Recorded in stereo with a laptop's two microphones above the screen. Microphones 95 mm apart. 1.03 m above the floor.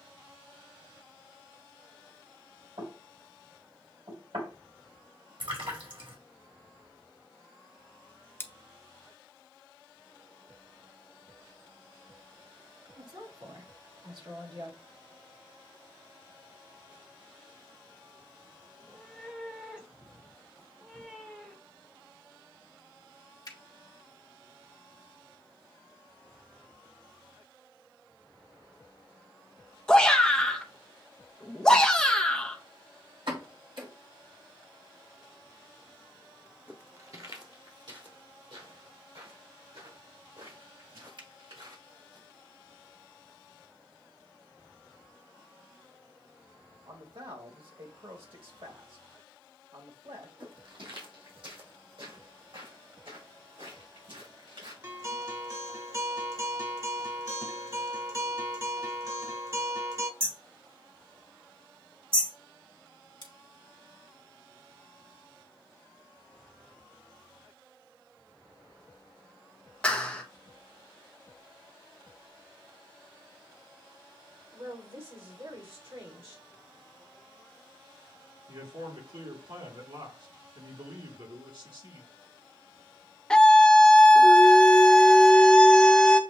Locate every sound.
2.8 s knocking: 80° right, 3 m
5.4 s a splash: 65° right (ahead or behind), 1.5 m
8.4 s scissors: 25° left (ahead or behind), 0.6 m
13.0 s a woman speaking: 70° right (ahead or behind), 3 m
18.7 s a cat meowing: 10° right (ahead or behind), 1.3 m
23.4 s a finger snap: 45° left (ahead or behind), 1.0 m
29.9 s a shout: 5° left (ahead or behind), 0.8 m
33.3 s a pop: 60° right (ahead or behind), 1.5 m
36.7 s footsteps: 15° right (ahead or behind), 1.0 m; by 42.2 s 80° right, 5.5 m
41.2 s a finger snap: 55° right (ahead or behind), 1.0 m
46.9 s a man speaking: 65° right (ahead or behind), 1.7 m
50.4 s footsteps: 60° right (ahead or behind), 1.9 m; by 54.7 s 70° right (ahead or behind), 4 m
54.8 s a guitar: 35° right (ahead or behind), 1.1 m
60.2 s hammering: 80° right, 3.5 m
63.2 s scissors: 50° left (ahead or behind), 1.4 m
69.8 s a clap: 10° left (ahead or behind), 0.8 m
74.5 s a woman speaking: 80° right, 3 m
78.5 s a man speaking: 65° right (ahead or behind), 2.5 m
83.3 s a scream: 10° left (ahead or behind), 0.6 m